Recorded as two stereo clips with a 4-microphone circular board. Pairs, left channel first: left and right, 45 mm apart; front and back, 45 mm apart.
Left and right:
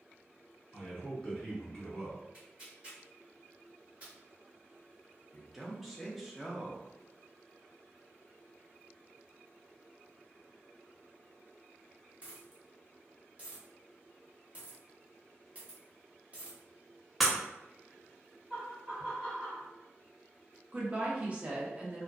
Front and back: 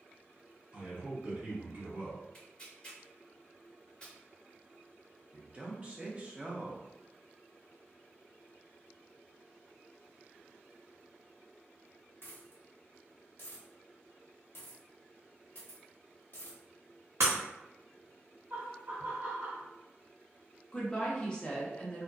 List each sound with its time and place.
0.7 s a man speaking: 160° left, 1.5 m
2.3 s tearing paper: 55° right, 1.5 m
5.3 s a man speaking: 170° right, 0.6 m
12.2 s a dropped coin: 30° right, 0.8 m
17.2 s breaking glass: straight behind, 0.7 m
18.5 s laughter: 160° right, 1.3 m
20.7 s a woman speaking: 55° right, 0.7 m